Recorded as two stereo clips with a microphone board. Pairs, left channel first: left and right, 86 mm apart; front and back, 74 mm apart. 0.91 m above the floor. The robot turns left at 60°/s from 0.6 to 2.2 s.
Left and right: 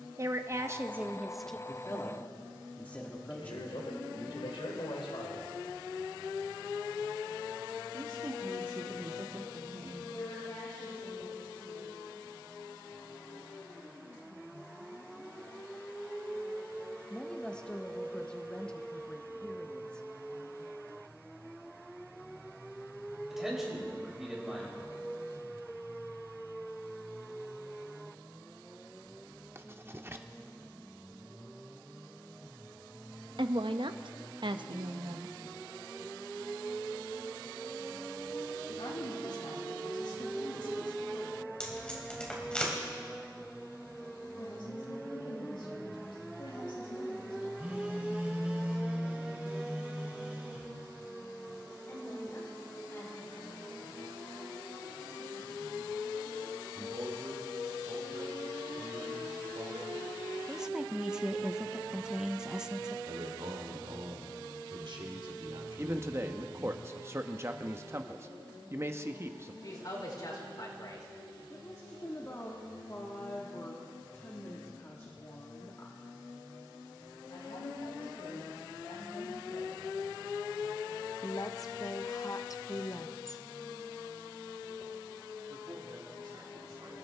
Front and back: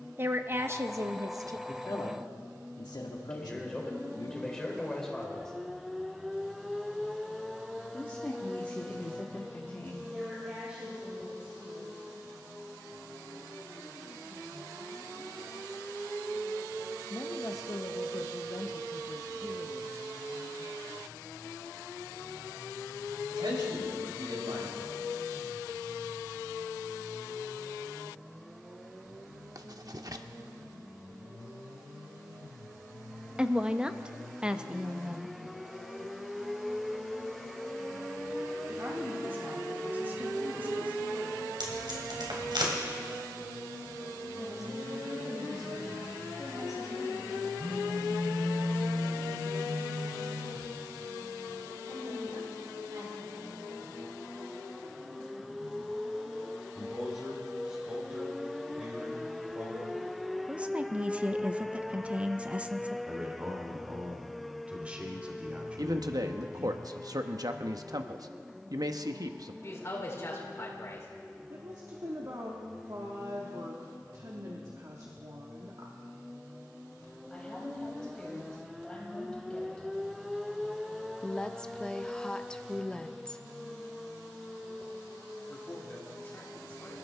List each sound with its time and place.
0.2 s a woman speaking: 130° right, 0.8 m; by 1.6 s 170° left, 0.8 m
1.7 s a man speaking: 50° left, 1.8 m; by 4.3 s 20° left, 1.8 m
3.3 s a man speaking: 80° left, 3 m
7.9 s a woman speaking: 60° right, 1.6 m
10.1 s a woman speaking: 105° left, 4 m
17.1 s a woman speaking: 15° left, 1.0 m
23.3 s a man speaking: 175° right, 5.5 m
29.6 s writing: 150° right, 0.8 m
33.4 s a woman speaking: 105° right, 0.7 m
38.7 s a woman speaking: 115° left, 2.5 m
41.6 s tape being pulled: 170° left, 3 m
44.4 s a woman speaking: 90° left, 5 m
47.6 s a phone buzzing: 160° right, 3.5 m
51.9 s a woman speaking: 150° left, 7.5 m
56.8 s a man speaking: 115° right, 4 m
60.5 s a woman speaking: 155° right, 0.7 m
63.1 s a man speaking: 105° right, 2.5 m
65.8 s a man speaking: 150° right, 0.9 m
69.6 s a woman speaking: 50° left, 3.5 m
71.5 s a woman speaking: 145° left, 1.8 m
77.3 s a woman speaking: 80° left, 6 m
81.2 s a woman speaking: 75° left, 0.6 m
85.5 s a man speaking: 60° right, 3 m